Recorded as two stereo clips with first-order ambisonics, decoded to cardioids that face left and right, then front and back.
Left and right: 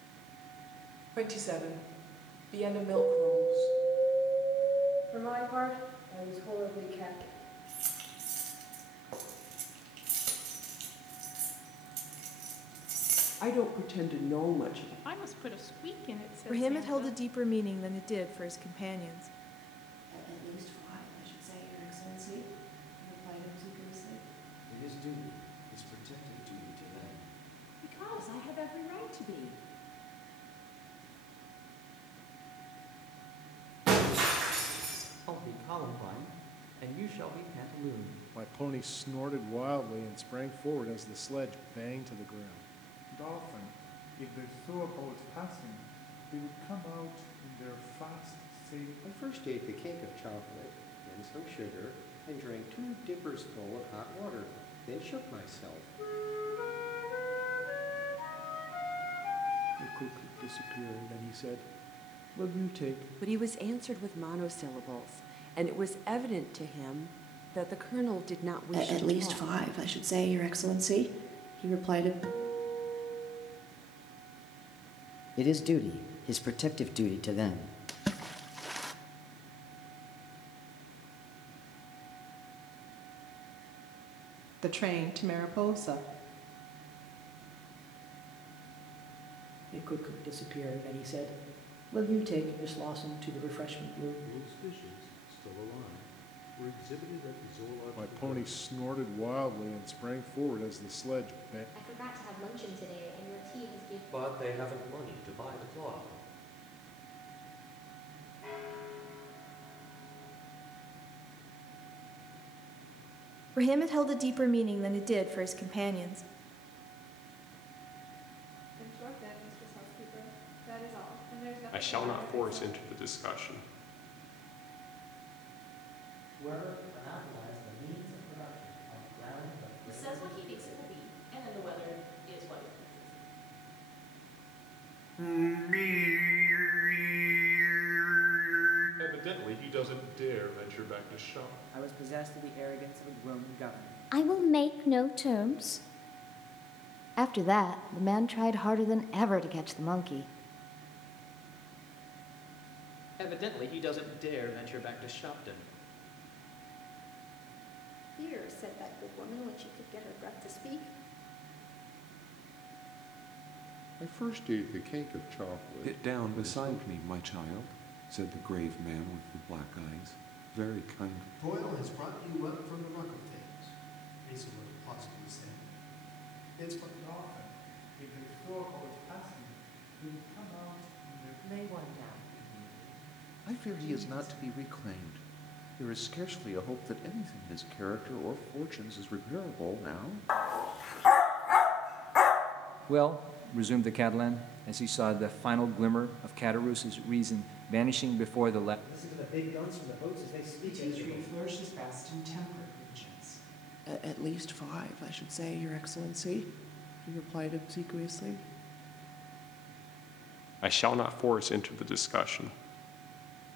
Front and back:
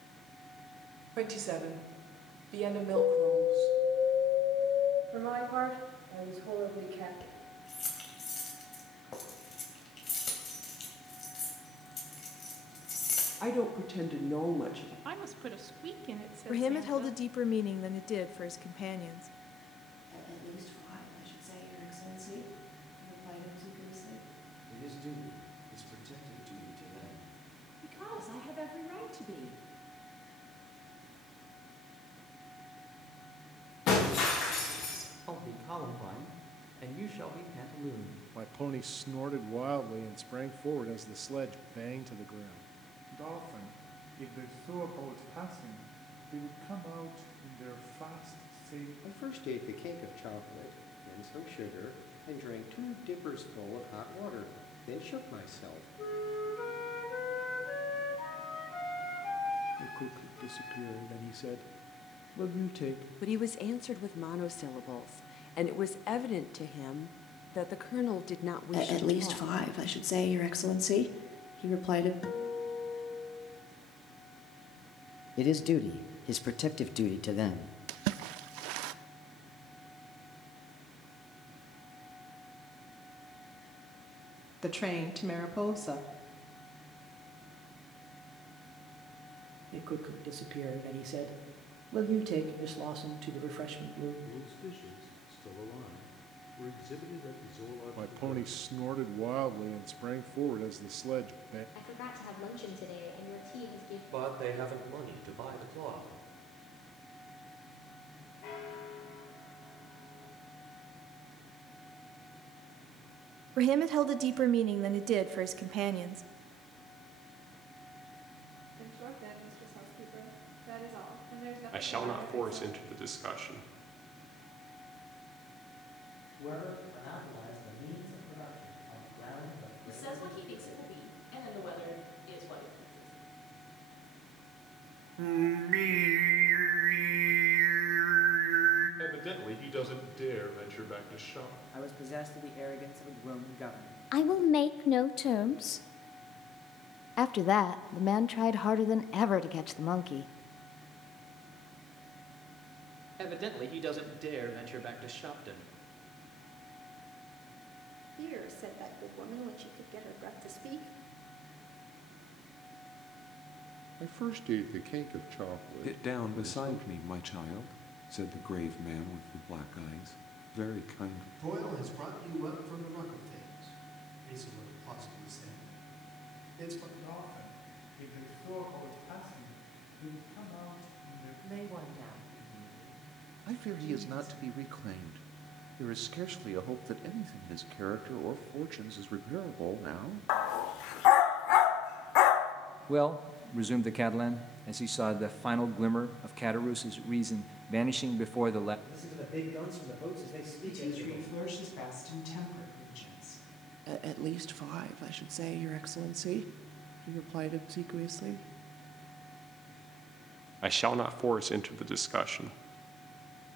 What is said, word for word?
twenty-seven. Vienna milk rolls. For my part, I was horribly kept. I don't pretend to know much. I must put a squeak in it, says For him Santa. It held a deeper meaning than it did for his companions. At, at least five, I should say, Your Excellency, replied obsequiously. It is duty, his protective duty to them. Because I have every right to be. I'll be Columbine, and you shall be Pantaloon. My pony snorted wildly and sprang forward as the sledge banged to the ground. Dolphin, if they saw boats passing, they would come out in their fast, safe... I first ate the cake of chocolate, then some sugar, and drank two dippers full of hot water, then shook myself. The cook disappeared, and then he said, "Will you take?" But he was answered with monosyllables, and it was evident to him that the colonel did not wish to At least talk. five, I should say, Your Excellency, he replied. It is duty, his protective duty to them. The train to Mariposa. The cook disappeared, and he said, "Will you take Miss Lawson to the refreshment room?" Those fishes, still alive, were exhibited at the zoological... My pony snorted wildly and sprang forward as the sledge bent. I forgot to have luncheon today, and your tea has given... But they haven't money to buy the cloth. For him, it held a deeper meaning than it did for his companions. I shall not force into the discussion. Were monopolized the means of production on the ground of... He says what he thinks it will be, and then the weather is what it is. Evidently, he doesn't dare venture back to shop. I was possessed of the arrogance of a grown governor. I will make no terms. After that, the man tried harder than ever to catch the monkey. Evidently, he doesn't dare venture back to Shopton. Here, said that good woman when she could get her breath to speak. I first ate the cake of chocolate. Sit down beside me, my child, said the grave man with the black eyes, very kind. Toil has brought you up from the ruck of things, Asa would possibly say. It's but often, if they saw boats passing, they would come out and lay one down. I fear he is not to be reclaimed. There is scarcely a hope that anything in his character or fortunes is repairable now. Well, resumed the Catalan, as he saw the final glimmer of Caderousse's reason vanishing before the left. Listen to the big guns from the boats as they speak. The tea tree flourishes best in temperate regions. At, at least five, I should say, Your Excellency, he replied obsequiously. I shall not force into the discussion.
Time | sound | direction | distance
1.2 | a woman speaking | 145° right | 2.5 m
3.0 | an alarm | 20° right | 1.1 m
5.1 | a woman speaking | 165° right | 3.5 m
7.2 | keys jangling | 65° right | 3 m
13.4 | a woman speaking | 80° left | 1.2 m
15.1 | a woman speaking | 145° left | 1.1 m
16.5 | a woman speaking | 15° left | 0.6 m
20.1 | a woman speaking | 65° right | 5.5 m
24.7 | a man speaking | 100° left | 6.5 m
27.8 | a woman speaking | 90° left | 7 m
33.9 | breaking glass | 40° right | 8.5 m
35.3 | a man speaking | 95° right | 2.0 m
38.4 | a man speaking | 165° right | 0.5 m
43.1 | a man speaking | 130° left | 1.3 m
49.0 | a man speaking | 20° left | 1.8 m
56.0 | a flute | 55° left | 2.5 m
59.8 | a man speaking | 30° right | 1.0 m
63.2 | a woman speaking | 25° right | 0.6 m
68.7 | a woman speaking | 35° right | 1.1 m
72.2 | a guitar | 50° right | 0.7 m
75.4 | a man speaking | 35° left | 0.8 m
77.9 | a splash | straight behind | 0.5 m
84.6 | a woman speaking | 90° right | 1.0 m
89.7 | a man speaking | 155° right | 1.7 m
94.2 | a man speaking | 65° left | 1.5 m
98.0 | a man speaking | 170° left | 0.6 m
101.8 | a woman speaking | 5° right | 1.7 m
104.1 | a man speaking | 175° right | 3 m
108.4 | a bell | 5° left | 3 m
113.6 | a woman speaking | 165° right | 0.8 m
118.8 | a woman speaking | 165° right | 2 m
121.7 | a man speaking | 120° left | 1.7 m
126.4 | a man speaking | 25° right | 6.5 m
129.9 | a woman speaking | straight ahead | 7 m
135.2 | singing | 175° right | 1.5 m
139.0 | a man speaking | 85° right | 2.5 m
141.7 | a man speaking | 75° right | 1.2 m
144.1 | a woman speaking | 30° left | 0.7 m
147.2 | a woman speaking | 10° left | 0.5 m
153.2 | a man speaking | 125° left | 1.9 m
158.2 | a woman speaking | 150° left | 2 m
164.0 | a man speaking | 175° right | 0.9 m
165.8 | a man speaking | 55° right | 0.8 m
171.4 | a man speaking | 115° left | 5 m
176.9 | a man speaking | 5° left | 4 m
181.4 | a woman speaking | 105° right | 3.5 m
183.5 | a man speaking | 165° left | 0.8 m
190.3 | a dog barking | 25° left | 0.7 m
192.9 | a man speaking | 100° right | 0.6 m
198.9 | a man speaking | 80° left | 3 m
200.7 | a woman speaking | 30° right | 5 m
203.9 | a woman speaking | 165° left | 0.7 m
210.6 | a man speaking | 120° left | 0.5 m